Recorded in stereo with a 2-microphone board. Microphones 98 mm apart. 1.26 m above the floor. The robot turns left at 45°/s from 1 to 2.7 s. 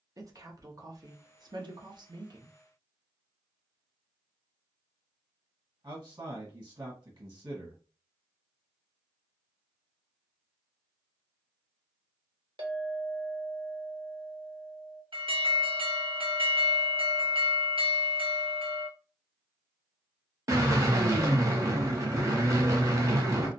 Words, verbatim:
It's capital coffee. Smedyakov's making. Outside, he stopped to consider.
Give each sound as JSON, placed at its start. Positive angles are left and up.
{"t": 0.2, "sound": "a woman speaking", "side_deg": -40, "distance_m": 0.7}
{"t": 5.8, "sound": "a man speaking", "side_deg": -45, "distance_m": 1.3}
{"t": 12.6, "sound": "a clink", "side_deg": -55, "distance_m": 0.9}
{"t": 15.1, "sound": "an alarm", "side_deg": -60, "distance_m": 1.0}
{"t": 20.5, "sound": "a drill", "side_deg": -35, "distance_m": 0.7}